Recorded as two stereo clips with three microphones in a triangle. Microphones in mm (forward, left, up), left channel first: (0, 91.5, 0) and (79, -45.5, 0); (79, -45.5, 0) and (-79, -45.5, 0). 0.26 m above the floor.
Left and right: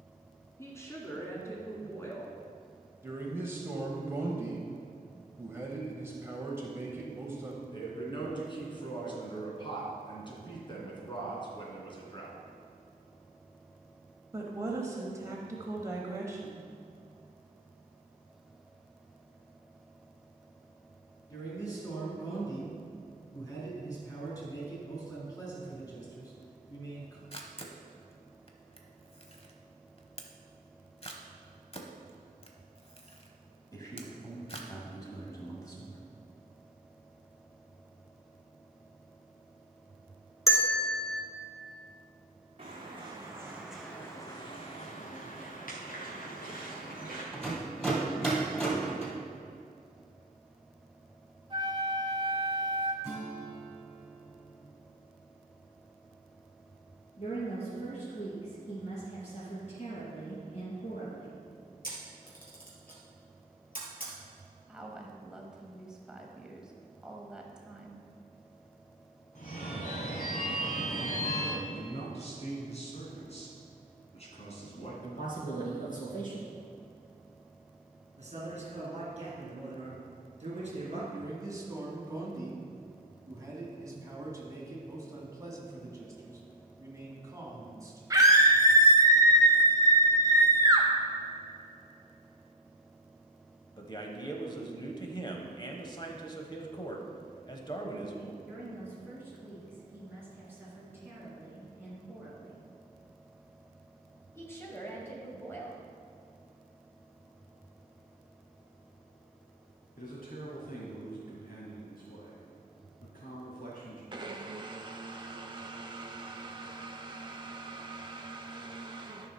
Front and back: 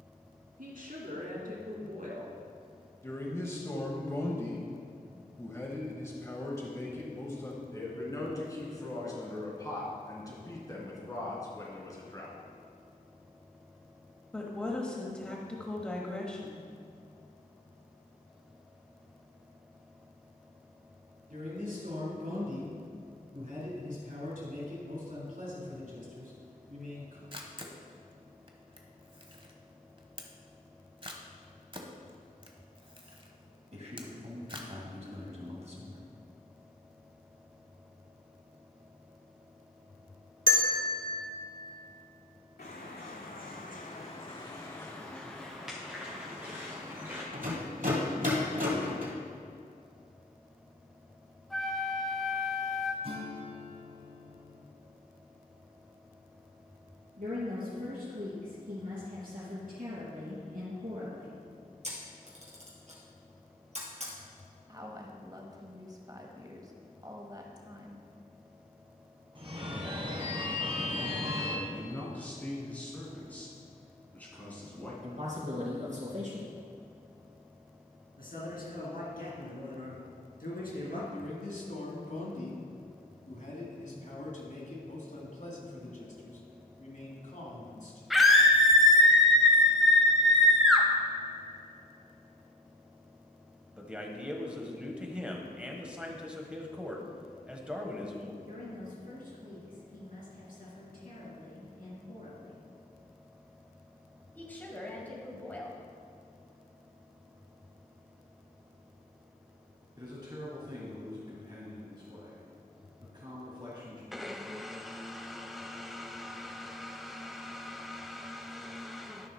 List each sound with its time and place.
0.6 s a woman speaking: 170° right, 2 m
3.0 s a man speaking: 20° right, 0.9 m
7.7 s a man speaking: 65° left, 2 m
14.3 s a woman speaking: 70° right, 1.1 m
21.3 s a man speaking: 175° right, 3.5 m
27.3 s a camera shutter: 145° left, 0.9 m
33.7 s a man speaking: 175° left, 2.0 m
40.5 s a bell: 170° right, 1.3 m
42.6 s footsteps: 10° right, 1.9 m; by 47.2 s 105° left, 3.5 m
47.3 s a rattle: 155° right, 2.5 m
51.5 s a flute: 85° right, 1.1 m
53.0 s a guitar: 145° right, 2.5 m
57.2 s a woman speaking: 155° left, 3 m
61.8 s a camera shutter: 140° left, 2.5 m
64.7 s a woman speaking: 140° right, 1.0 m
69.3 s a phone ringing: 130° left, 1.4 m
71.7 s a man speaking: 80° left, 2 m
75.0 s a man speaking: 145° left, 3 m
78.2 s a man speaking: 15° right, 3 m
81.1 s a man speaking: 5° left, 2 m
88.1 s a scream: 90° right, 1.3 m
93.8 s a man speaking: 105° left, 1.0 m
98.4 s a woman speaking: 15° left, 3.5 m
104.3 s a woman speaking: 65° left, 1.7 m
110.0 s a man speaking: 120° left, 3.5 m
114.1 s a blender: 90° right, 0.6 m